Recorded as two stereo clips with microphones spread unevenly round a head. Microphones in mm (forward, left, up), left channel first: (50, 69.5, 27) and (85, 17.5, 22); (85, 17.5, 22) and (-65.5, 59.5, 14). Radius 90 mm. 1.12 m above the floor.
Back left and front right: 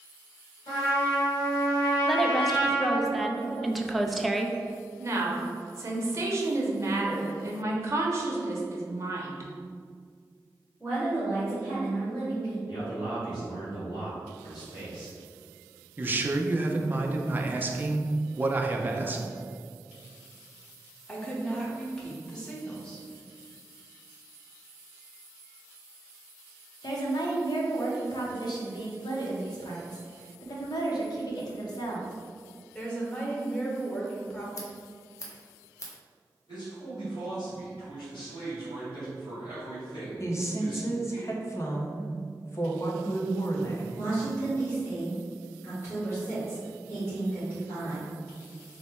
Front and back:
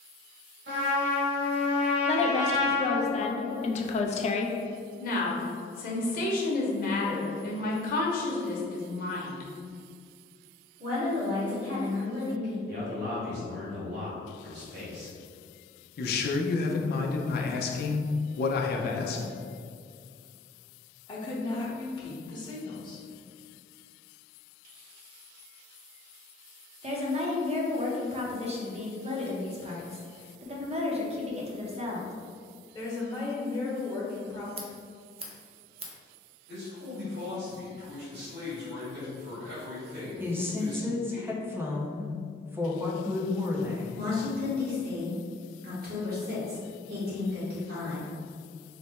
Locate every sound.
0.7 s a trumpet: straight behind, 1.8 m
2.1 s a woman speaking: 35° left, 0.5 m
5.0 s a woman speaking: 25° right, 0.9 m
10.8 s a woman speaking: 150° right, 0.8 m
12.7 s a man speaking: 150° left, 1.3 m
16.0 s a man speaking: 5° left, 0.6 m
21.1 s a woman speaking: 45° left, 1.1 m
26.8 s a woman speaking: 110° left, 0.7 m
32.8 s a woman speaking: 50° left, 1.3 m
34.6 s scissors: 130° left, 0.5 m
36.5 s a man speaking: 160° left, 1.9 m
40.2 s a woman speaking: 95° left, 0.6 m
43.9 s a woman speaking: 175° right, 1.4 m